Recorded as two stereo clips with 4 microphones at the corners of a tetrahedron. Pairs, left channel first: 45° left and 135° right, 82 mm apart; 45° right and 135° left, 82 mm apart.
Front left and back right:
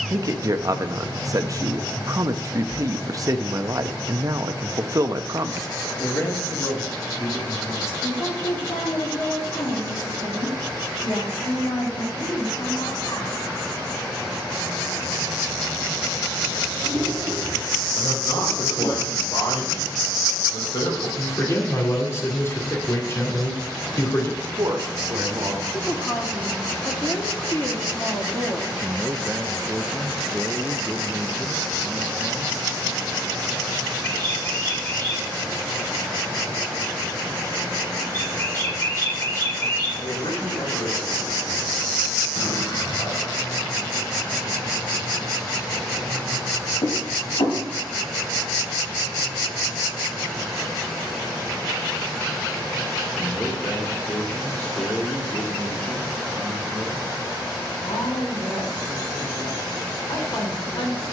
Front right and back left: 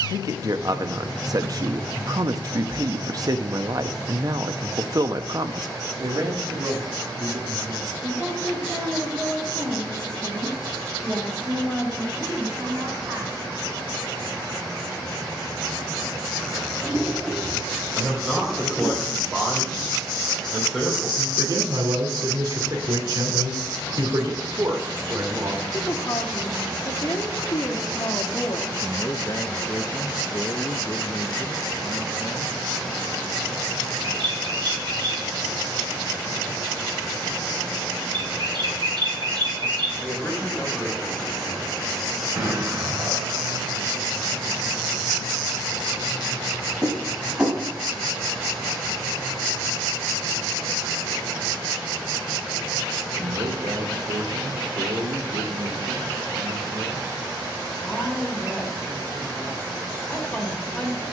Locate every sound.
0.1 s a man speaking: 175° left, 0.8 m
6.0 s a man speaking: 95° left, 2.0 m
8.0 s a woman speaking: 50° left, 2.5 m
12.2 s a woman speaking: 85° left, 6.5 m
16.5 s a drawer: 55° left, 5.5 m
17.9 s a man speaking: 50° left, 3.5 m
21.2 s a man speaking: 100° left, 2.5 m
24.4 s a man speaking: 175° right, 1.8 m
25.7 s a woman speaking: 10° right, 2 m
28.8 s a man speaking: 55° right, 0.7 m
34.0 s a bird: 100° left, 3.5 m
40.0 s a man speaking: 35° left, 3.5 m
42.4 s an explosion: 80° left, 4.5 m
46.8 s dishes clattering: 60° left, 3.5 m
53.2 s a man speaking: 120° left, 2.5 m
57.8 s a woman speaking: 35° left, 2.5 m